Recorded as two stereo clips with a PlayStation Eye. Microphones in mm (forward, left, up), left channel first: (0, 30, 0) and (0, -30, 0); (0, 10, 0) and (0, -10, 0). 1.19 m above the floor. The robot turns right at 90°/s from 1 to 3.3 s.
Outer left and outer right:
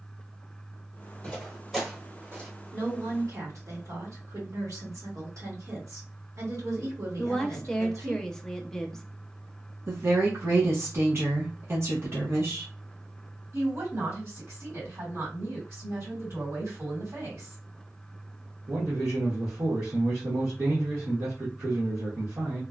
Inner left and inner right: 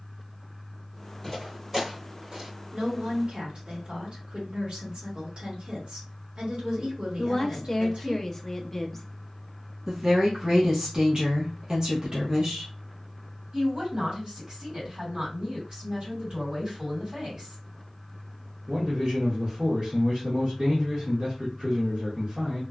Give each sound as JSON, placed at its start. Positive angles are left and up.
{"t": 1.2, "sound": "footsteps", "side_deg": 25, "distance_m": 1.9}
{"t": 2.7, "sound": "a woman speaking", "azimuth_deg": -110, "distance_m": 1.7}
{"t": 7.2, "sound": "a woman speaking", "side_deg": 10, "distance_m": 0.6}
{"t": 9.9, "sound": "a woman speaking", "side_deg": -40, "distance_m": 0.7}
{"t": 13.5, "sound": "a woman speaking", "side_deg": -45, "distance_m": 2.0}
{"t": 18.7, "sound": "a man speaking", "side_deg": -55, "distance_m": 1.2}